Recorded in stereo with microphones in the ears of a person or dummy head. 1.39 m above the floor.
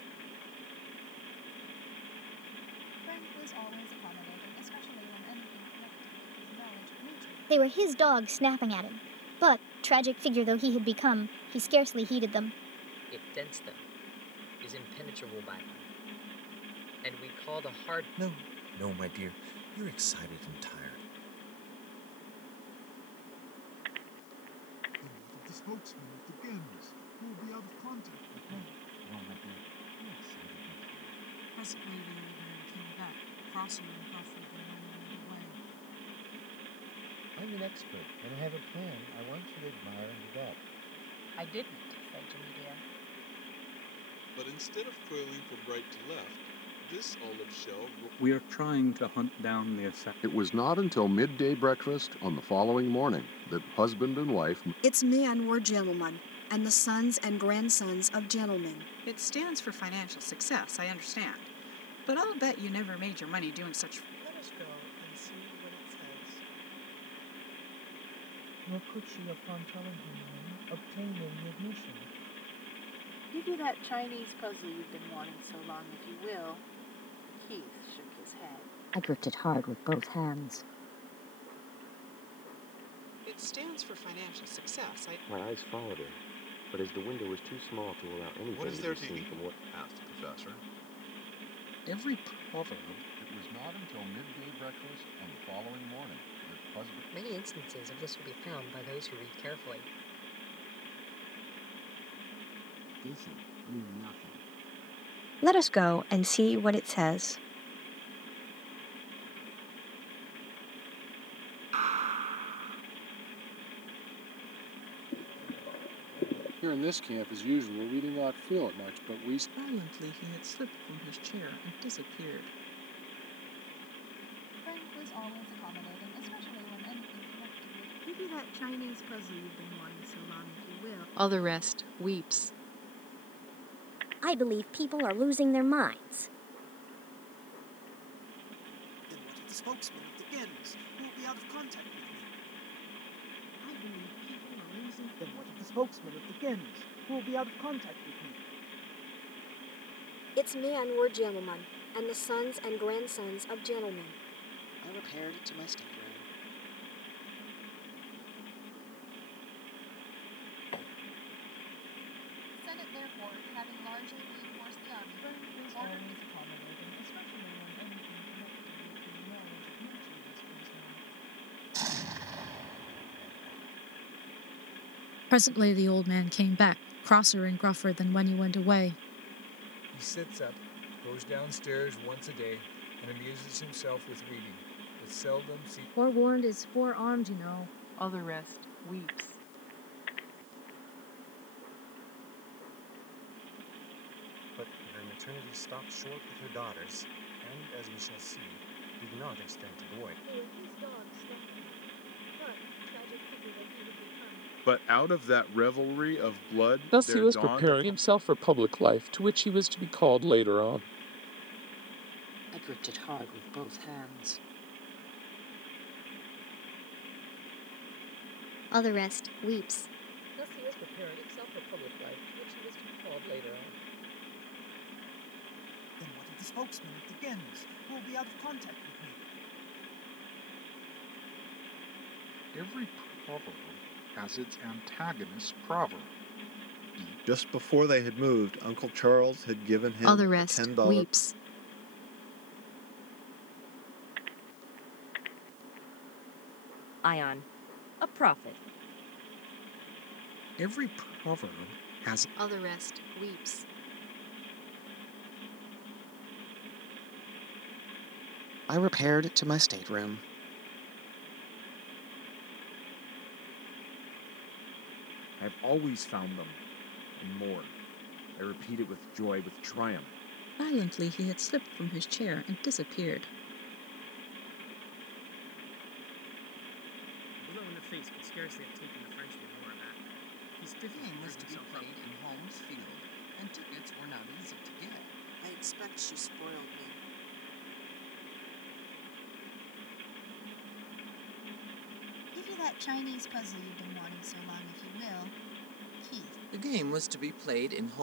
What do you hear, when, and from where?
3.1 s a woman speaking: 50° left (ahead or behind)
7.5 s a woman speaking: 30° right (ahead or behind)
13.1 s a man speaking: centre (ahead or behind)
18.2 s a man speaking: 50° right (ahead or behind)
25.0 s a man speaking: 85° left
28.5 s a man speaking: 15° right (ahead or behind)
31.6 s a woman speaking: 85° left
37.4 s a man speaking: 40° right (ahead or behind)
41.4 s a woman speaking: 5° right (ahead or behind)
44.4 s a man speaking: 40° left (ahead or behind)
48.2 s a man speaking: 70° left (ahead or behind)
50.2 s a man speaking: 25° left (ahead or behind)
54.8 s a woman speaking: 80° left
59.1 s a woman speaking: 80° left
64.2 s a woman speaking: 45° right (ahead or behind)
68.7 s a woman speaking: 30° right (ahead or behind)
73.3 s a woman speaking: 15° left (ahead or behind)
78.9 s a woman speaking: 25° left (ahead or behind)
83.3 s a woman speaking: 40° right (ahead or behind)
85.3 s a man speaking: 15° left (ahead or behind)
88.5 s a man speaking: centre (ahead or behind)
91.9 s a man speaking: 25° left (ahead or behind)
93.2 s a man speaking: 20° right (ahead or behind)
97.1 s a man speaking: 10° left (ahead or behind)
103.0 s a man speaking: 10° right (ahead or behind)
105.4 s a woman speaking: 5° left (ahead or behind)
111.7 s a gunshot: 35° right (ahead or behind)
115.1 s boiling: 50° left (ahead or behind)
116.6 s a man speaking: 25° right (ahead or behind)
119.6 s a woman speaking: 85° right
124.7 s a woman speaking: 30° left (ahead or behind)
128.1 s a woman speaking: 20° left (ahead or behind)
131.2 s a woman speaking: 10° right (ahead or behind)
134.2 s a woman speaking: 5° right (ahead or behind)
139.1 s a man speaking: 75° right (ahead or behind)
143.6 s a woman speaking: 70° left (ahead or behind)
145.2 s a man speaking: 10° right (ahead or behind)
150.4 s a woman speaking: 30° left (ahead or behind)
154.8 s a man speaking: 30° left (ahead or behind)
160.7 s a door slam: 40° left (ahead or behind)
162.5 s a woman speaking: 20° right (ahead or behind)
165.2 s a woman speaking: 65° left (ahead or behind)
171.7 s an explosion: 25° right (ahead or behind)
175.3 s a woman speaking: 65° left (ahead or behind)
179.9 s a man speaking: 85° left
186.0 s a woman speaking: 75° left (ahead or behind)
188.0 s a woman speaking: 15° left (ahead or behind)
194.6 s a man speaking: 10° right (ahead or behind)
200.3 s a woman speaking: 55° right (ahead or behind)
204.7 s a man speaking: 70° left (ahead or behind)
206.9 s a woman speaking: 20° right (ahead or behind)
212.5 s a woman speaking: 10° right (ahead or behind)
218.7 s a woman speaking: 45° left (ahead or behind)
220.4 s a woman speaking: 45° right (ahead or behind)
226.0 s a man speaking: 55° left (ahead or behind)
232.5 s a man speaking: centre (ahead or behind)
237.3 s a man speaking: 45° right (ahead or behind)
240.0 s a woman speaking: 70° left (ahead or behind)
247.0 s a man speaking: 55° left (ahead or behind)
250.6 s a man speaking: 75° left (ahead or behind)
252.4 s a woman speaking: 90° right
258.7 s a man speaking: 25° right (ahead or behind)
265.4 s a man speaking: 85° left
270.6 s a woman speaking: 55° left (ahead or behind)
277.4 s a man speaking: 75° left (ahead or behind)
280.8 s a woman speaking: 65° left (ahead or behind)
285.4 s a woman speaking: 80° right
292.4 s a woman speaking: 65° left (ahead or behind)
296.5 s a woman speaking: 70° right (ahead or behind)